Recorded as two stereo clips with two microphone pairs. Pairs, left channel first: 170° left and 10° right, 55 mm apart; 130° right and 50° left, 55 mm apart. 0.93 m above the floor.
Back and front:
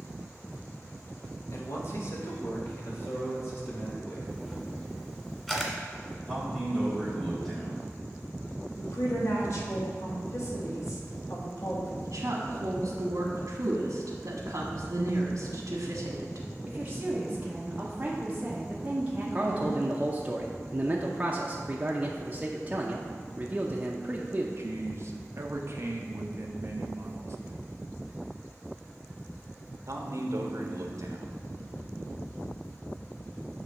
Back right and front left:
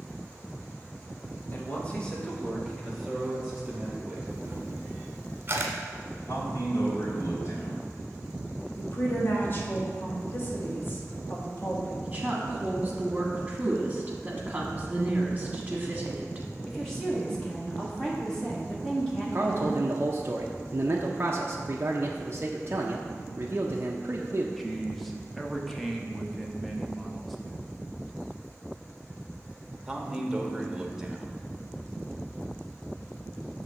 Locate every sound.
1.5 s a man speaking: 175° right, 1.4 m; by 4.2 s 120° left, 2.5 m
4.3 s a camera shutter: 90° left, 1.3 m
6.3 s a man speaking: 100° right, 3 m
8.8 s a woman speaking: 175° right, 1.8 m
12.0 s a woman speaking: 15° right, 1.3 m
16.7 s a woman speaking: 55° right, 1.1 m
19.3 s a man speaking: 40° left, 0.6 m
24.6 s a man speaking: 40° right, 0.8 m
29.9 s a man speaking: 30° right, 1.1 m